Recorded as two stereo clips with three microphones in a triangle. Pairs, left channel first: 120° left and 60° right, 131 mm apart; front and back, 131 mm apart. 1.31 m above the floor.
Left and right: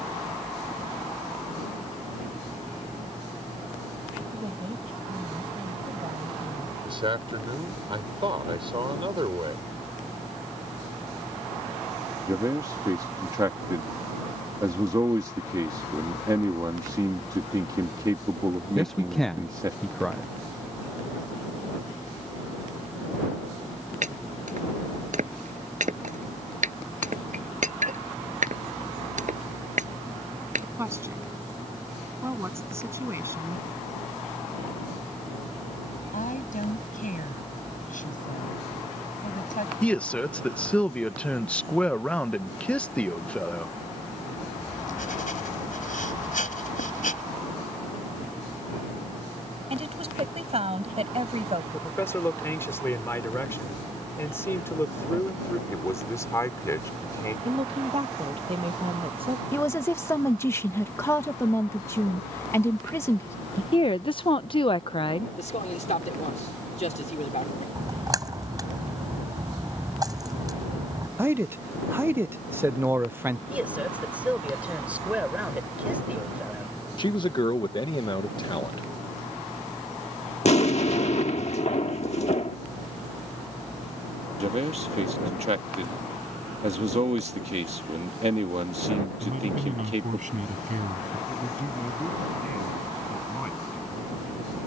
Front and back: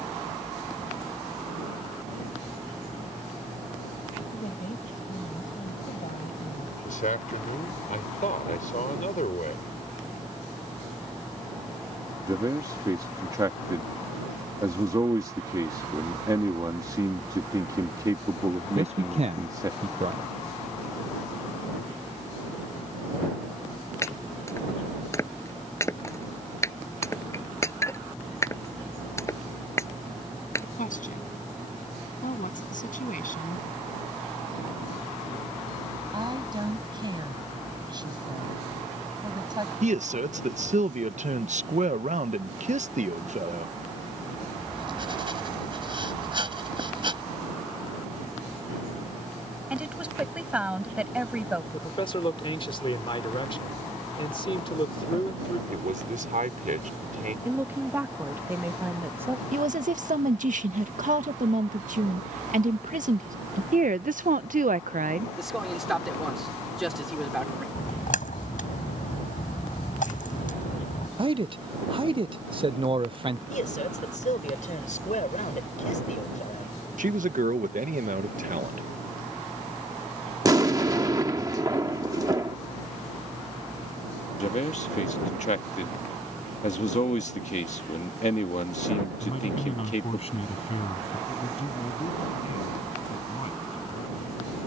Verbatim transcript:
This afternoon, I thought I saw another way. The vast space contracted, as was always the case when anyone seemed to think him capable of yes, making we can, a concession. He cried. Question. Well, what's the situation? I don't care, she said. He asserts that Sylvia turned square around and kissed the old fellow. And it was quickly found that every vote... The professor looked anxiously in my direction, and seemed to look through and through. It was this high-pitched, contained... In looking backward, they may find that some... It was as if some magician had caught up the month of June and imprisoned it. Here, this won't do, I cried. The scullion stopped at once, just as he was about to ring. Hide it, hide it, said Nora frantically. He asserts that Sylvia turned square around and kissed the old fellow. She was a girl with any amount of talent. Javert's face contracted, as was always the case when anyone seemed to think him capable.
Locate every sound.
4.3 s a woman speaking: 15° right
6.8 s a man speaking: 10° right
12.3 s a man speaking: 120° right
18.8 s a man speaking: 155° right
24.0 s chopping: 70° right
30.8 s a woman speaking: 10° left
36.1 s a woman speaking: 125° left
39.8 s a man speaking: 160° right
44.6 s writing: 125° left
49.7 s a woman speaking: 100° right
51.7 s a man speaking: 50° left
55.7 s a man speaking: 170° right
57.5 s a woman speaking: 105° right
59.5 s a woman speaking: 170° right
63.7 s a woman speaking: 170° left
65.4 s a man speaking: 90° left
67.8 s a splash: straight ahead
71.2 s a man speaking: 135° right
73.5 s a man speaking: 20° left
77.0 s a man speaking: 175° left
80.5 s an explosion: 125° left
84.4 s a man speaking: 25° right
89.2 s a man speaking: 40° right
91.3 s a man speaking: 40° left